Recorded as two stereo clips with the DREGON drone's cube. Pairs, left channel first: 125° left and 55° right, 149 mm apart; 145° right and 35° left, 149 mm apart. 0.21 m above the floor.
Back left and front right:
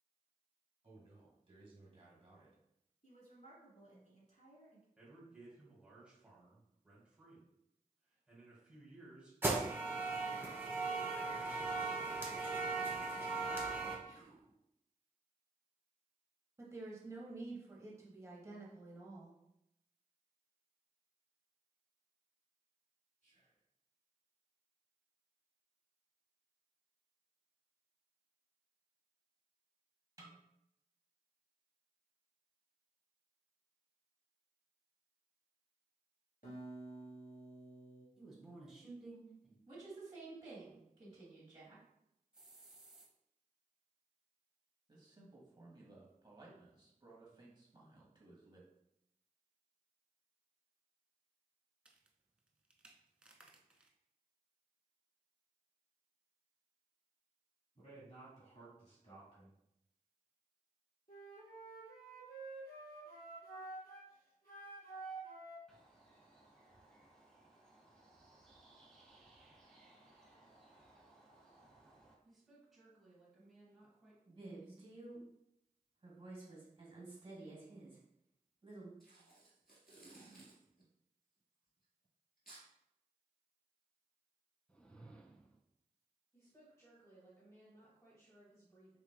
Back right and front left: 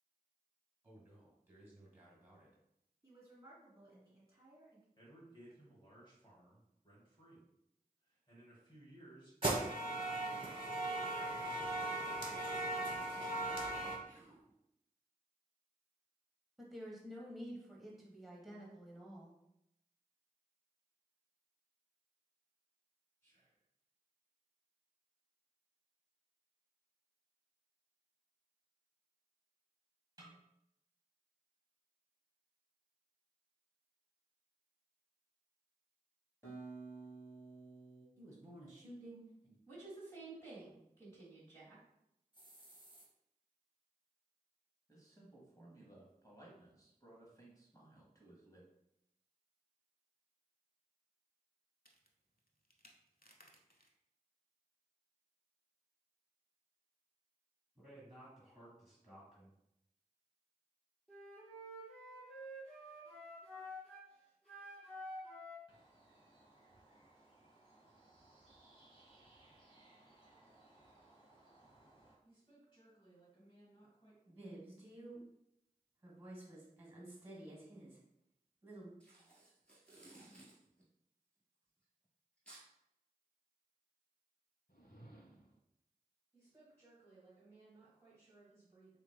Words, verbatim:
Oh no, there is no doubt about it. Edward gave him a large farm rent free, and in a few years, But there is no need for it to be identical in all. check. He was born a shooting and Which is the same thing, continued Jack. This simple formula of politeness brought a faint smile to his lip. But I had not the heart to stop him. He spoke jerkily, like a man not quite. Bibbs, do you... Her voice was as unsteady as his. Little... He spoke jerkily, like a man not quite sure of his breathing.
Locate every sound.
0.8 s a man speaking: 35° right, 1.9 m
3.0 s a woman speaking: 100° left, 2.5 m
5.0 s a man speaking: 130° right, 1.4 m
9.4 s an alarm: 10° left, 0.9 m
14.1 s whispering: 85° right, 1.5 m
16.6 s a woman speaking: 55° right, 1.0 m
23.2 s whispering: 145° left, 2 m
30.2 s a snare drum: 15° right, 1.6 m
36.4 s a guitar: 140° left, 2.5 m
38.2 s a man speaking: 25° left, 1.1 m
39.7 s a woman speaking: 95° right, 1.6 m
42.3 s a hiss: 135° right, 0.9 m
44.9 s a man speaking: 95° right, 1.2 m
51.9 s a crack: 140° right, 0.6 m
57.8 s a man speaking: 120° left, 1.7 m
61.1 s a flute: 125° left, 2 m
65.7 s a bird: 155° right, 1.7 m
72.2 s a woman speaking: 145° right, 1.8 m
74.2 s a woman speaking: 30° right, 1.9 m
79.0 s tape being pulled: 130° left, 1.8 m
84.7 s a whoosh: 155° right, 0.6 m
86.3 s a woman speaking: 85° left, 1.6 m